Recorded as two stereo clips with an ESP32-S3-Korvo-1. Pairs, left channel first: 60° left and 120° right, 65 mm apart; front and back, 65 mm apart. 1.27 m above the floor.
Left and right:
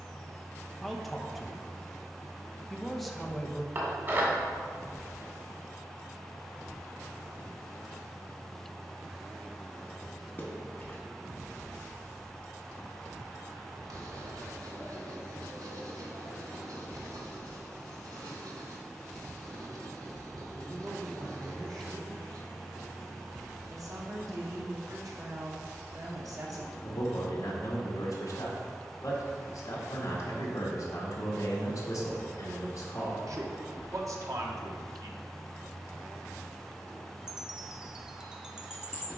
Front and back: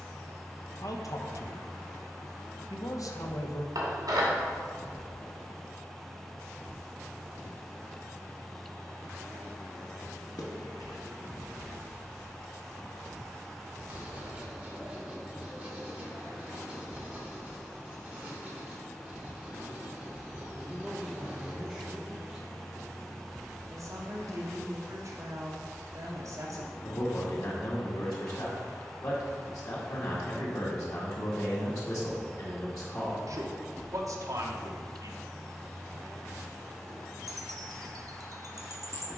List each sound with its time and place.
0.8 s a man speaking: 30° right, 0.9 m
3.8 s dishes clattering: 170° right, 2 m
10.4 s a splash: 5° left, 1.3 m
13.9 s writing: 110° right, 1.9 m
20.6 s a man speaking: 100° right, 1.7 m
23.7 s a woman speaking: 145° right, 1.7 m
26.8 s a man speaking: 25° left, 1.7 m
33.3 s a man speaking: 155° right, 1.1 m
37.3 s a chime: 160° left, 0.6 m